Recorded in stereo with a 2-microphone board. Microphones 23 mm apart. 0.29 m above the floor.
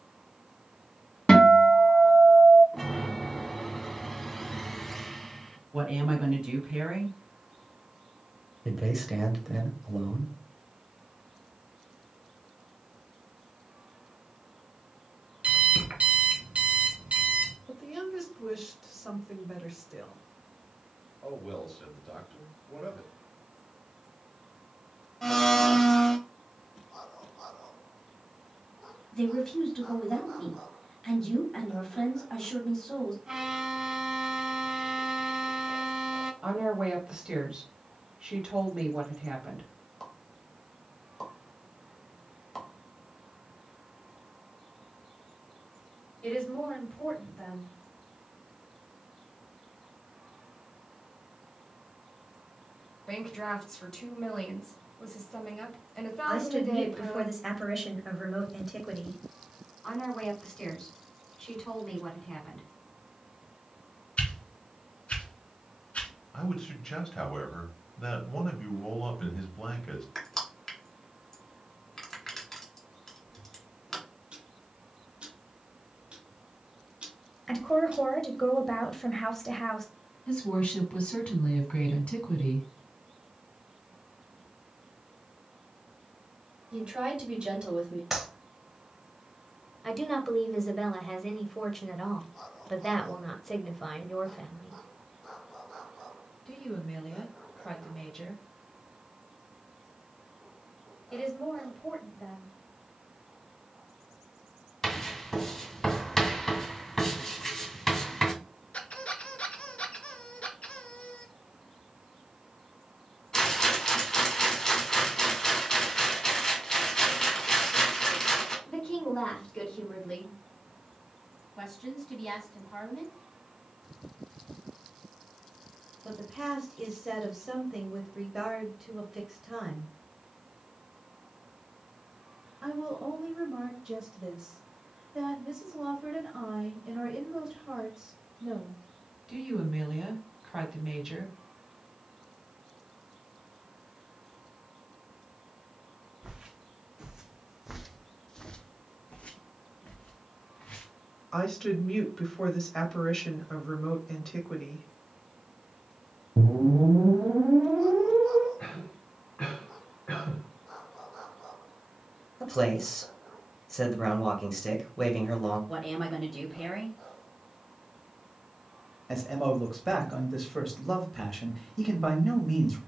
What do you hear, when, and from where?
1.3 s a guitar: 45° left (ahead or behind), 0.9 m
2.7 s a chime: 5° left (ahead or behind), 0.6 m
5.7 s a woman speaking: 45° right (ahead or behind), 1.5 m
8.7 s a man speaking: 10° right (ahead or behind), 1.0 m
15.4 s an alarm clock: 70° right (ahead or behind), 1.5 m
17.7 s a woman speaking: 10° right (ahead or behind), 0.9 m
21.2 s a man speaking: 10° left (ahead or behind), 1.6 m
25.2 s a blender: 10° left (ahead or behind), 0.6 m
29.1 s a woman speaking: 20° left (ahead or behind), 2 m
33.3 s a violin: 25° right (ahead or behind), 0.5 m
36.4 s a woman speaking: 35° right (ahead or behind), 1.4 m
40.0 s a pop: 20° left (ahead or behind), 1.4 m
46.2 s a woman speaking: 60° left (ahead or behind), 2.5 m
53.1 s a woman speaking: 20° left (ahead or behind), 1.6 m
56.3 s a woman speaking: centre (ahead or behind), 1.0 m
59.8 s a woman speaking: 20° left (ahead or behind), 2.5 m
64.2 s a whoosh: 70° left (ahead or behind), 1.4 m
66.3 s a man speaking: 20° left (ahead or behind), 1.5 m
70.2 s crushing: 10° left (ahead or behind), 1.6 m
74.3 s ticking: 50° right (ahead or behind), 1.8 m
77.5 s a woman speaking: 15° left (ahead or behind), 1.0 m
80.3 s a woman speaking: 60° left (ahead or behind), 2.5 m
86.7 s a woman speaking: 50° right (ahead or behind), 2 m
88.1 s a clap: 15° right (ahead or behind), 1.3 m
89.8 s a woman speaking: 10° left (ahead or behind), 0.9 m
96.5 s a woman speaking: 15° left (ahead or behind), 1.1 m
101.1 s a woman speaking: 15° left (ahead or behind), 1.0 m
104.8 s writing: 10° left (ahead or behind), 2.5 m
108.7 s a squeak: 65° left (ahead or behind), 0.9 m
113.3 s a rattle: 25° left (ahead or behind), 2 m
118.7 s a woman speaking: 40° left (ahead or behind), 2.0 m
121.6 s a woman speaking: 10° left (ahead or behind), 2.5 m
126.0 s a woman speaking: 15° right (ahead or behind), 0.9 m
132.6 s a woman speaking: 25° right (ahead or behind), 1.4 m
139.3 s a woman speaking: 20° right (ahead or behind), 1.6 m
146.2 s footsteps: 45° right (ahead or behind), 1.2 m; by 150.8 s 80° left, 1.6 m
151.3 s a woman speaking: 20° left (ahead or behind), 1.0 m
156.4 s a whoosh: 45° right (ahead or behind), 0.7 m
158.6 s a cough: 60° left (ahead or behind), 2.5 m
162.4 s a man speaking: 10° left (ahead or behind), 1.1 m
165.7 s a woman speaking: centre (ahead or behind), 1.2 m
169.1 s a man speaking: 10° left (ahead or behind), 1.4 m